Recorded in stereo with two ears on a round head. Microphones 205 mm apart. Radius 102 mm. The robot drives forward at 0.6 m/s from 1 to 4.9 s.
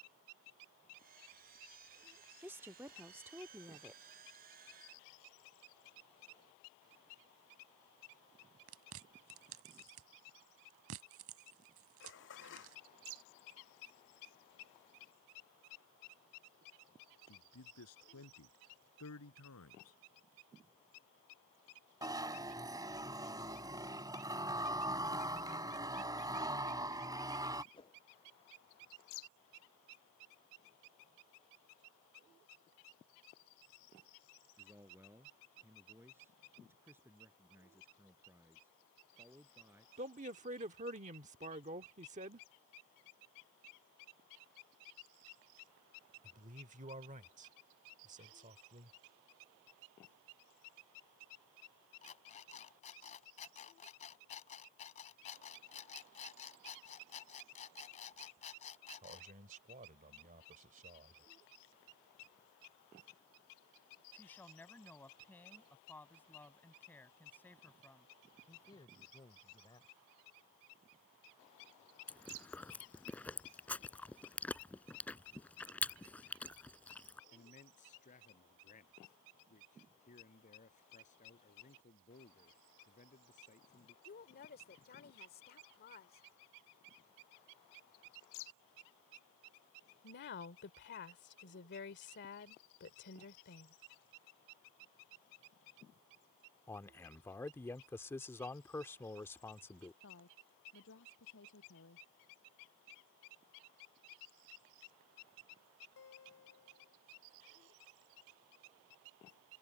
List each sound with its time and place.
2.4 s a woman speaking: 10° right (ahead or behind)
8.7 s chewing: 65° right (ahead or behind)
12.0 s dishes clattering: 55° left (ahead or behind)
17.3 s a man speaking: 70° left (ahead or behind)
22.0 s a zipper: 15° right (ahead or behind)
27.7 s a whoosh: 20° left (ahead or behind)
34.6 s a man speaking: 10° right (ahead or behind)
40.0 s a man speaking: 30° right (ahead or behind)
46.2 s a man speaking: 35° right (ahead or behind)
52.0 s an alarm clock: 30° left (ahead or behind)
59.0 s a man speaking: 35° right (ahead or behind)
64.1 s a woman speaking: 10° left (ahead or behind)
68.5 s a man speaking: 20° left (ahead or behind)
72.1 s chewing: 5° left (ahead or behind)
77.3 s a man speaking: 35° left (ahead or behind)
84.0 s a woman speaking: 45° left (ahead or behind)
90.0 s a woman speaking: 50° left (ahead or behind)
96.7 s a man speaking: 10° left (ahead or behind)
100.0 s a woman speaking: 60° left (ahead or behind)
106.0 s a guitar: 65° left (ahead or behind)